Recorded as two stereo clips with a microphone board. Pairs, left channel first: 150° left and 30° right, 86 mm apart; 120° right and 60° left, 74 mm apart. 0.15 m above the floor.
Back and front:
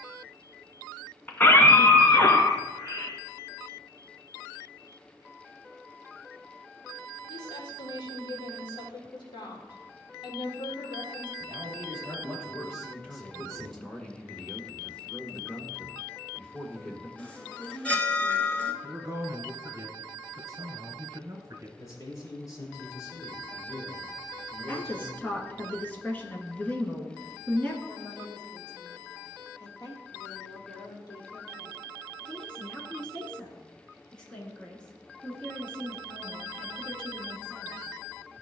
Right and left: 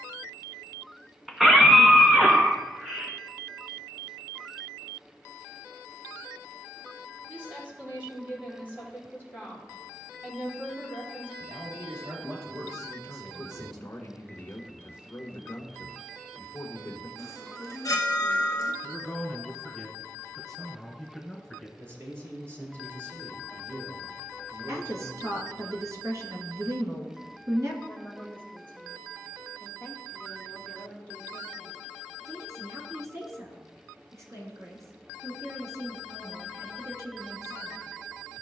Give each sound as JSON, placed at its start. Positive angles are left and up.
{"t": 1.3, "sound": "a scream", "azimuth_deg": 140, "distance_m": 1.0}
{"t": 7.3, "sound": "a woman speaking", "azimuth_deg": 130, "distance_m": 4.0}
{"t": 11.4, "sound": "a man speaking", "azimuth_deg": 60, "distance_m": 3.5}
{"t": 12.8, "sound": "a man speaking", "azimuth_deg": -140, "distance_m": 1.6}
{"t": 17.2, "sound": "a chime", "azimuth_deg": -140, "distance_m": 1.4}
{"t": 18.8, "sound": "a man speaking", "azimuth_deg": -30, "distance_m": 1.2}
{"t": 21.8, "sound": "a man speaking", "azimuth_deg": 110, "distance_m": 3.0}
{"t": 24.7, "sound": "a woman speaking", "azimuth_deg": 80, "distance_m": 1.7}
{"t": 27.9, "sound": "a woman speaking", "azimuth_deg": 170, "distance_m": 2.0}
{"t": 32.3, "sound": "a woman speaking", "azimuth_deg": 75, "distance_m": 2.0}